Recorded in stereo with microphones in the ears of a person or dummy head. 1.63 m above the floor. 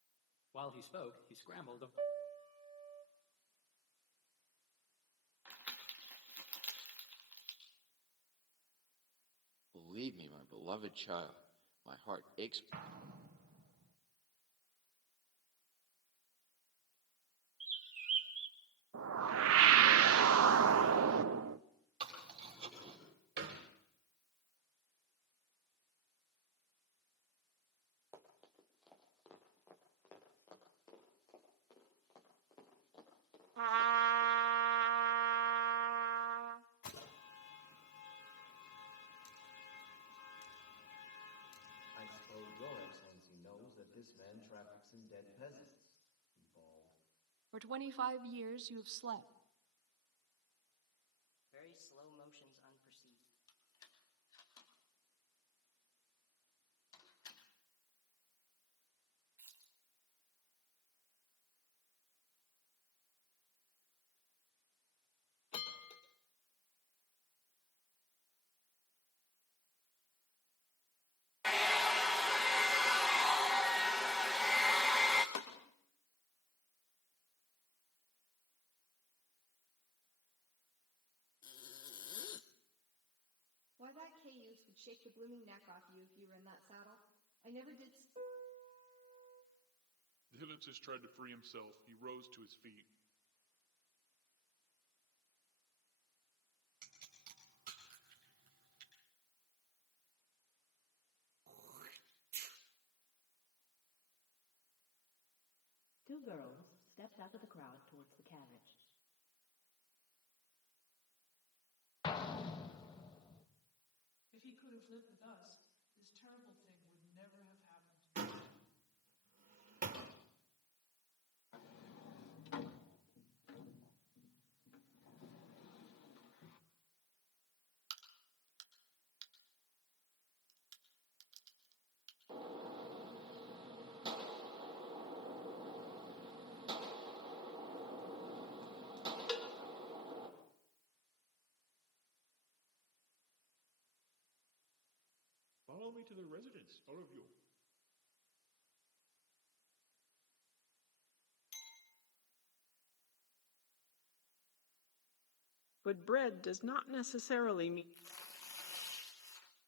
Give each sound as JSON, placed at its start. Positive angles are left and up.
{"t": 0.5, "sound": "a man speaking", "side_deg": 35, "distance_m": 1.3}
{"t": 2.0, "sound": "a piano", "side_deg": -35, "distance_m": 1.6}
{"t": 5.5, "sound": "crumpling", "side_deg": -10, "distance_m": 2.5}
{"t": 9.7, "sound": "a man speaking", "side_deg": -30, "distance_m": 0.7}
{"t": 12.7, "sound": "an explosion", "side_deg": -50, "distance_m": 1.1}
{"t": 17.6, "sound": "a bird", "side_deg": -45, "distance_m": 0.7}
{"t": 18.9, "sound": "a whoosh", "side_deg": -80, "distance_m": 0.6}
{"t": 22.0, "sound": "chewing", "side_deg": -30, "distance_m": 6.5}
{"t": 23.4, "sound": "a thud", "side_deg": -45, "distance_m": 1.9}
{"t": 28.1, "sound": "running footsteps", "side_deg": -15, "distance_m": 2.5}
{"t": 33.6, "sound": "a trumpet", "side_deg": -65, "distance_m": 0.7}
{"t": 36.8, "sound": "an alarm", "side_deg": 75, "distance_m": 8.0}
{"t": 41.9, "sound": "a man speaking", "side_deg": 55, "distance_m": 3.5}
{"t": 47.5, "sound": "a woman speaking", "side_deg": -60, "distance_m": 0.6}
{"t": 51.5, "sound": "a man speaking", "side_deg": 70, "distance_m": 2.5}
{"t": 53.1, "sound": "keys jangling", "side_deg": 25, "distance_m": 2.5}
{"t": 59.4, "sound": "keys jangling", "side_deg": -10, "distance_m": 0.7}
{"t": 65.5, "sound": "a bell", "side_deg": 40, "distance_m": 2.0}
{"t": 71.4, "sound": "a hair dryer", "side_deg": 0, "distance_m": 1.2}
{"t": 75.3, "sound": "tapping", "side_deg": 70, "distance_m": 3.0}
{"t": 81.4, "sound": "a zipper", "side_deg": 20, "distance_m": 0.8}
{"t": 83.8, "sound": "a woman speaking", "side_deg": -35, "distance_m": 1.8}
{"t": 88.2, "sound": "a piano", "side_deg": -30, "distance_m": 5.5}
{"t": 90.3, "sound": "a man speaking", "side_deg": -55, "distance_m": 1.1}
{"t": 96.8, "sound": "a pop", "side_deg": -50, "distance_m": 4.0}
{"t": 101.5, "sound": "throat clearing", "side_deg": -50, "distance_m": 0.9}
{"t": 106.1, "sound": "a woman speaking", "side_deg": 50, "distance_m": 2.0}
{"t": 112.0, "sound": "an explosion", "side_deg": 25, "distance_m": 1.5}
{"t": 114.3, "sound": "a woman speaking", "side_deg": 60, "distance_m": 9.0}
{"t": 118.2, "sound": "a door slam", "side_deg": -50, "distance_m": 2.0}
{"t": 121.5, "sound": "a sliding door", "side_deg": 55, "distance_m": 1.2}
{"t": 127.9, "sound": "a crack", "side_deg": -65, "distance_m": 1.6}
{"t": 132.3, "sound": "a gunshot", "side_deg": -25, "distance_m": 3.0}
{"t": 139.3, "sound": "a cowbell", "side_deg": 5, "distance_m": 1.6}
{"t": 145.7, "sound": "a man speaking", "side_deg": -50, "distance_m": 1.0}
{"t": 151.5, "sound": "a clink", "side_deg": 40, "distance_m": 7.0}
{"t": 155.8, "sound": "a woman speaking", "side_deg": 70, "distance_m": 0.7}
{"t": 157.9, "sound": "tearing paper", "side_deg": 15, "distance_m": 1.2}